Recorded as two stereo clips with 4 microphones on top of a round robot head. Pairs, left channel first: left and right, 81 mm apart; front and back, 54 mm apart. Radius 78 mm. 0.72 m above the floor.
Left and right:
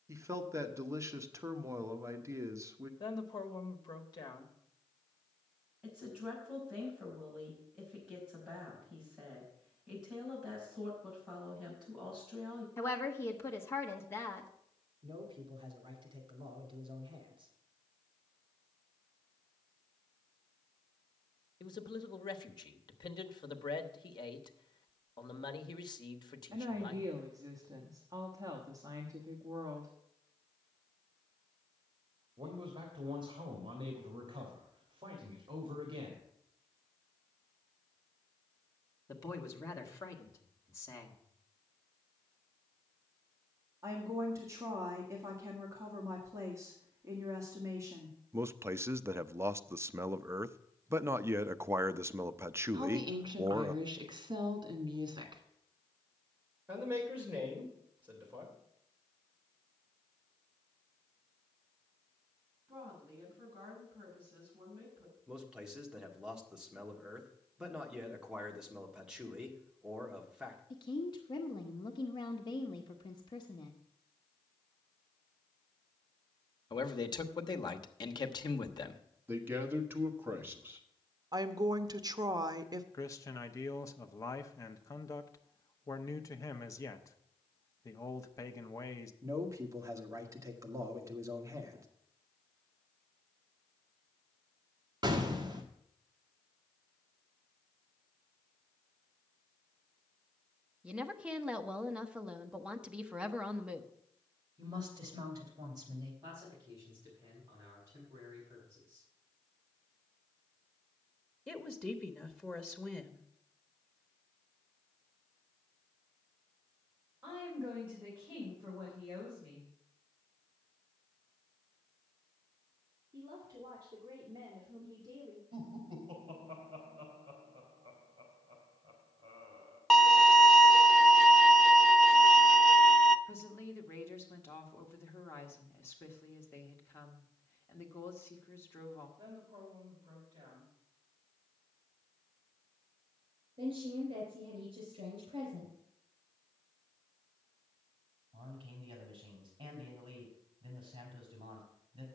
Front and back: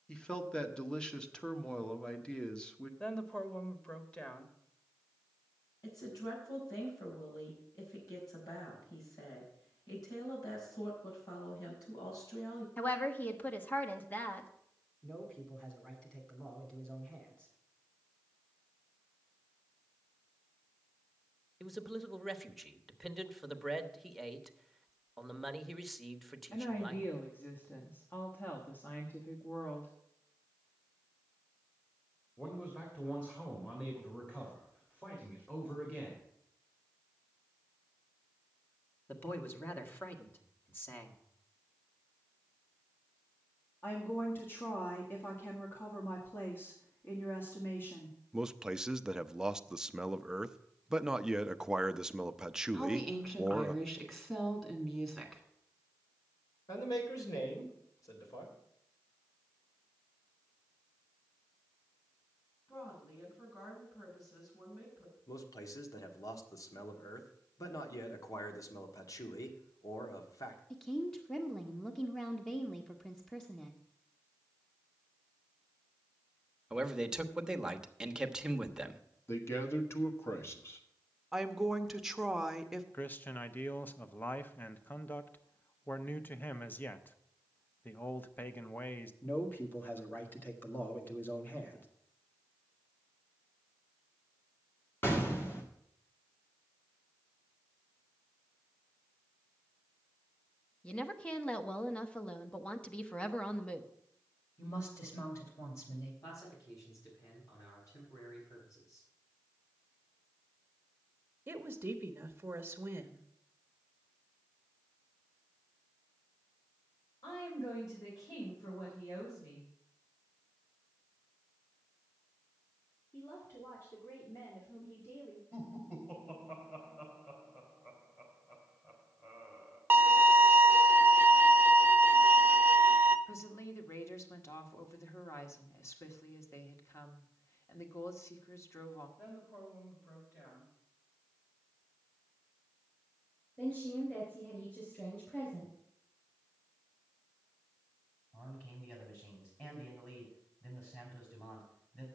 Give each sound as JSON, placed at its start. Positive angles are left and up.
{"t": 0.1, "sound": "a man speaking", "azimuth_deg": -65, "distance_m": 1.1}
{"t": 3.0, "sound": "a woman speaking", "azimuth_deg": 65, "distance_m": 1.6}
{"t": 5.8, "sound": "a woman speaking", "azimuth_deg": -10, "distance_m": 5.5}
{"t": 12.8, "sound": "a woman speaking", "azimuth_deg": 45, "distance_m": 1.4}
{"t": 15.0, "sound": "a man speaking", "azimuth_deg": -70, "distance_m": 3.0}
{"t": 21.6, "sound": "a man speaking", "azimuth_deg": 90, "distance_m": 1.2}
{"t": 26.5, "sound": "a woman speaking", "azimuth_deg": -50, "distance_m": 1.1}
{"t": 32.4, "sound": "a man speaking", "azimuth_deg": -70, "distance_m": 1.9}
{"t": 39.1, "sound": "a man speaking", "azimuth_deg": 45, "distance_m": 1.7}
{"t": 43.8, "sound": "a woman speaking", "azimuth_deg": -45, "distance_m": 1.7}
{"t": 48.3, "sound": "a man speaking", "azimuth_deg": -110, "distance_m": 0.5}
{"t": 52.7, "sound": "a woman speaking", "azimuth_deg": -85, "distance_m": 1.9}
{"t": 56.7, "sound": "a man speaking", "azimuth_deg": -20, "distance_m": 3.5}
{"t": 62.7, "sound": "a woman speaking", "azimuth_deg": -20, "distance_m": 7.0}
{"t": 65.3, "sound": "a man speaking", "azimuth_deg": -10, "distance_m": 1.5}
{"t": 70.7, "sound": "a woman speaking", "azimuth_deg": 75, "distance_m": 1.1}
{"t": 76.7, "sound": "a man speaking", "azimuth_deg": 105, "distance_m": 1.1}
{"t": 79.3, "sound": "a man speaking", "azimuth_deg": -30, "distance_m": 1.6}
{"t": 81.3, "sound": "a woman speaking", "azimuth_deg": -100, "distance_m": 0.9}
{"t": 82.9, "sound": "a man speaking", "azimuth_deg": 50, "distance_m": 0.9}
{"t": 89.2, "sound": "a man speaking", "azimuth_deg": -45, "distance_m": 1.6}
{"t": 95.0, "sound": "an explosion", "azimuth_deg": -55, "distance_m": 1.4}
{"t": 100.8, "sound": "a woman speaking", "azimuth_deg": -35, "distance_m": 0.9}
{"t": 104.6, "sound": "a woman speaking", "azimuth_deg": -40, "distance_m": 3.0}
{"t": 106.2, "sound": "a man speaking", "azimuth_deg": -30, "distance_m": 5.0}
{"t": 111.5, "sound": "a woman speaking", "azimuth_deg": 155, "distance_m": 1.1}
{"t": 117.2, "sound": "a woman speaking", "azimuth_deg": -20, "distance_m": 4.0}
{"t": 123.1, "sound": "a woman speaking", "azimuth_deg": -45, "distance_m": 3.0}
{"t": 125.5, "sound": "laughter", "azimuth_deg": -65, "distance_m": 3.0}
{"t": 129.9, "sound": "a violin", "azimuth_deg": 175, "distance_m": 0.8}
{"t": 133.3, "sound": "a woman speaking", "azimuth_deg": 30, "distance_m": 1.7}
{"t": 139.2, "sound": "a woman speaking", "azimuth_deg": -35, "distance_m": 5.0}
{"t": 143.6, "sound": "a woman speaking", "azimuth_deg": -75, "distance_m": 3.5}
{"t": 148.3, "sound": "a man speaking", "azimuth_deg": -55, "distance_m": 5.5}